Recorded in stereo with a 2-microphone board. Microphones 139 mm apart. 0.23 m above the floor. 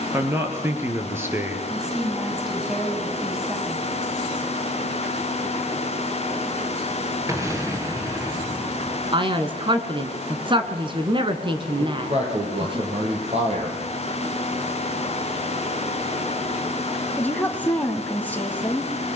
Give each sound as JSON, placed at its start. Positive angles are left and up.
{"t": 0.1, "sound": "a man speaking", "side_deg": -15, "distance_m": 4.0}
{"t": 1.7, "sound": "a woman speaking", "side_deg": -5, "distance_m": 6.5}
{"t": 7.3, "sound": "an explosion", "side_deg": -25, "distance_m": 5.0}
{"t": 9.1, "sound": "a man speaking", "side_deg": -40, "distance_m": 2.5}
{"t": 11.8, "sound": "a man speaking", "side_deg": -50, "distance_m": 8.0}
{"t": 17.2, "sound": "a woman speaking", "side_deg": 10, "distance_m": 1.5}